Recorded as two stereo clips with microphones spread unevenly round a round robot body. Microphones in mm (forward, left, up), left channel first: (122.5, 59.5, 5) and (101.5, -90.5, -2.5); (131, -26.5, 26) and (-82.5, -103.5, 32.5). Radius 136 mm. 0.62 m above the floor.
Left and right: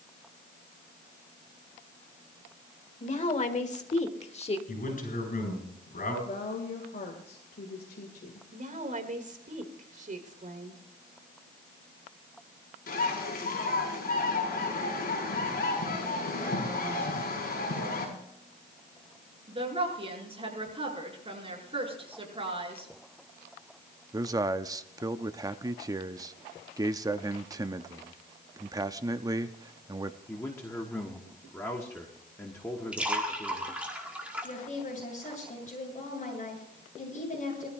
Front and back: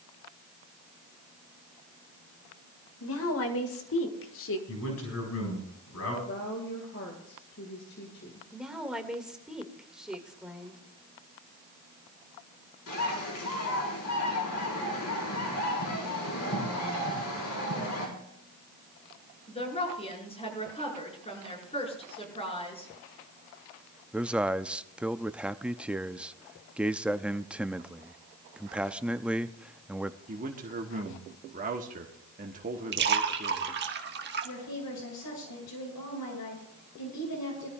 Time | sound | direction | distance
3.0 | a woman speaking | 45° left | 2.5 m
4.7 | a man speaking | 55° left | 9 m
6.2 | a woman speaking | 65° left | 2.5 m
8.5 | a woman speaking | 75° right | 2.5 m
12.9 | a bird | 60° left | 5.5 m
19.5 | a woman speaking | 45° right | 7.5 m
24.1 | a man speaking | 75° right | 0.6 m
30.3 | a man speaking | 160° left | 1.3 m
32.9 | a splash | 175° right | 1.5 m
34.4 | a woman speaking | 45° left | 9 m